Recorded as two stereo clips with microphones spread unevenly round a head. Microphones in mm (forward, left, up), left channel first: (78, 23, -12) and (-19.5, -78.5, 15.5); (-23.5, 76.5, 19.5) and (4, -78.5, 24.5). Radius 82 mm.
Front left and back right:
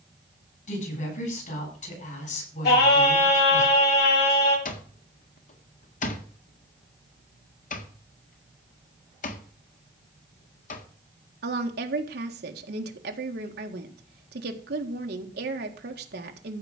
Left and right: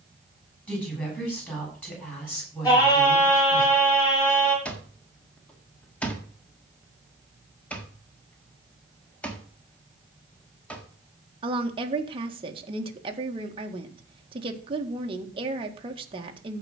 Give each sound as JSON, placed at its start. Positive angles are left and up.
{"t": 0.7, "sound": "a woman speaking", "azimuth_deg": 20, "distance_m": 8.5}
{"t": 2.6, "sound": "singing", "azimuth_deg": 30, "distance_m": 8.5}
{"t": 4.7, "sound": "an alarm clock", "azimuth_deg": 20, "distance_m": 1.7}
{"t": 11.4, "sound": "a woman speaking", "azimuth_deg": -135, "distance_m": 1.9}